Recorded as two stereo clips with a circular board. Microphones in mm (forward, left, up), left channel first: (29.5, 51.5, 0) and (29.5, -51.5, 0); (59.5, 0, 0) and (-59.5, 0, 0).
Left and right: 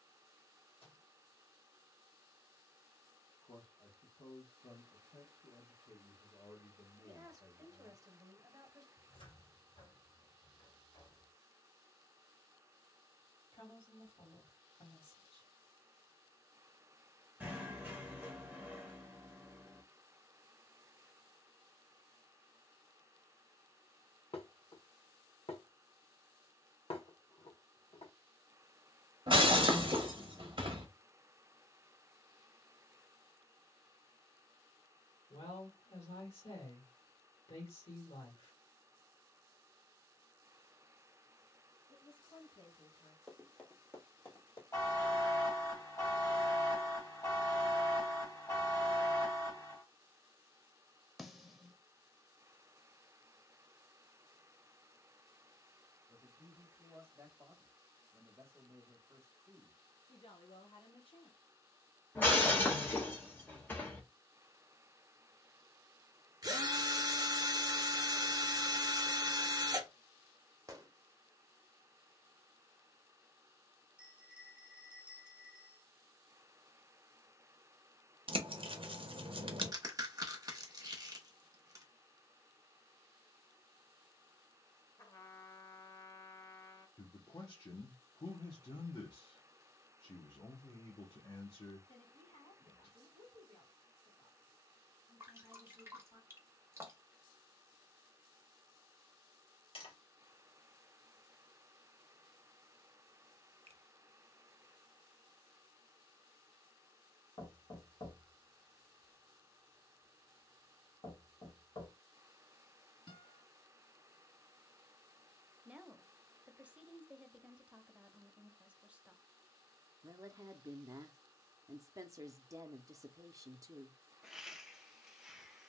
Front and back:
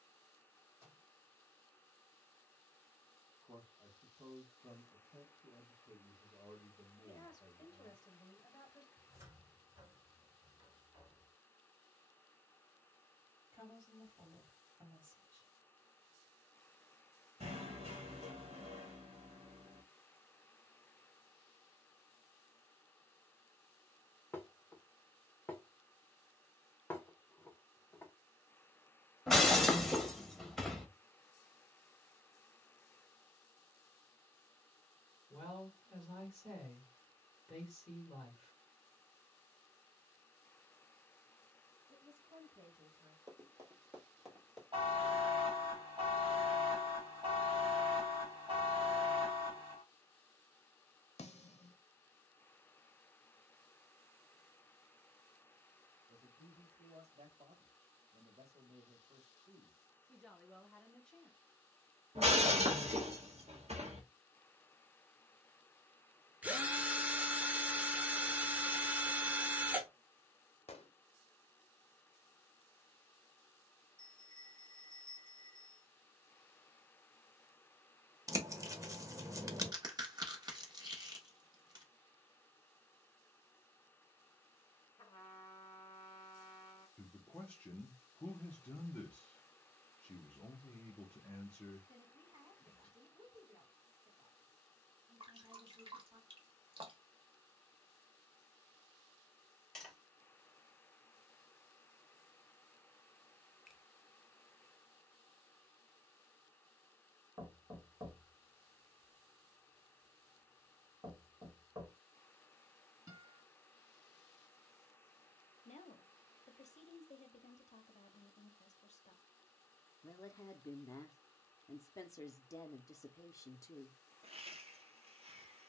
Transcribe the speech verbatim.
Of course, I suppose some attempt to educate me has already been made, Yes, has it not? interestingly, about pers- promos in the follow a message. Well, as I say, they see life. It was complicated. Was it easy to watch that part when the vessel made her first cruise? We jolly well had him a chance. To the question, who has done this? She was only able to answer, Can it be helped? It absolutely be helped. But I think I wish we could find... No. The proceedings they had begun to talk about in the inquest were stopped. Well, it had been that. And Spencer's den of dissipation, too.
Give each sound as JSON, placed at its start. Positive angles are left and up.
{"t": 0.8, "sound": "a microwave", "azimuth_deg": 110, "distance_m": 1.4}
{"t": 3.4, "sound": "a man speaking", "azimuth_deg": 90, "distance_m": 0.9}
{"t": 7.0, "sound": "a woman speaking", "azimuth_deg": -45, "distance_m": 0.9}
{"t": 9.0, "sound": "a cupboard door", "azimuth_deg": 120, "distance_m": 1.7}
{"t": 13.5, "sound": "a woman speaking", "azimuth_deg": 125, "distance_m": 1.6}
{"t": 17.4, "sound": "knocking", "azimuth_deg": -160, "distance_m": 1.1}
{"t": 24.3, "sound": "dishes clattering", "azimuth_deg": 70, "distance_m": 0.7}
{"t": 29.3, "sound": "breaking glass", "azimuth_deg": -85, "distance_m": 0.7}
{"t": 35.3, "sound": "a woman speaking", "azimuth_deg": 90, "distance_m": 1.5}
{"t": 41.9, "sound": "a woman speaking", "azimuth_deg": 125, "distance_m": 1.0}
{"t": 43.3, "sound": "running footsteps", "azimuth_deg": 180, "distance_m": 1.3}
{"t": 44.7, "sound": "a buzzer", "azimuth_deg": 145, "distance_m": 1.3}
{"t": 51.2, "sound": "a snare drum", "azimuth_deg": 0, "distance_m": 0.6}
{"t": 56.1, "sound": "a man speaking", "azimuth_deg": -155, "distance_m": 0.9}
{"t": 60.1, "sound": "a woman speaking", "azimuth_deg": 80, "distance_m": 0.8}
{"t": 62.1, "sound": "breaking glass", "azimuth_deg": 160, "distance_m": 1.0}
{"t": 66.4, "sound": "a drill", "azimuth_deg": -110, "distance_m": 0.6}
{"t": 70.7, "sound": "a gunshot", "azimuth_deg": -35, "distance_m": 0.6}
{"t": 74.0, "sound": "a bell", "azimuth_deg": -170, "distance_m": 1.0}
{"t": 78.3, "sound": "a bird", "azimuth_deg": -120, "distance_m": 0.5}
{"t": 79.6, "sound": "a crack", "azimuth_deg": -135, "distance_m": 0.8}
{"t": 85.0, "sound": "a trumpet", "azimuth_deg": 45, "distance_m": 0.9}
{"t": 87.0, "sound": "a man speaking", "azimuth_deg": 70, "distance_m": 0.9}
{"t": 91.9, "sound": "a woman speaking", "azimuth_deg": 125, "distance_m": 1.6}
{"t": 95.2, "sound": "dripping", "azimuth_deg": -150, "distance_m": 0.8}
{"t": 99.8, "sound": "tapping", "azimuth_deg": 85, "distance_m": 1.4}
{"t": 103.7, "sound": "a finger snap", "azimuth_deg": -90, "distance_m": 0.5}
{"t": 107.4, "sound": "knocking", "azimuth_deg": 120, "distance_m": 1.7}
{"t": 113.1, "sound": "a guitar", "azimuth_deg": 120, "distance_m": 2.0}
{"t": 115.7, "sound": "a woman speaking", "azimuth_deg": -10, "distance_m": 0.6}
{"t": 120.0, "sound": "a woman speaking", "azimuth_deg": -50, "distance_m": 0.5}
{"t": 124.2, "sound": "laughter", "azimuth_deg": -175, "distance_m": 0.5}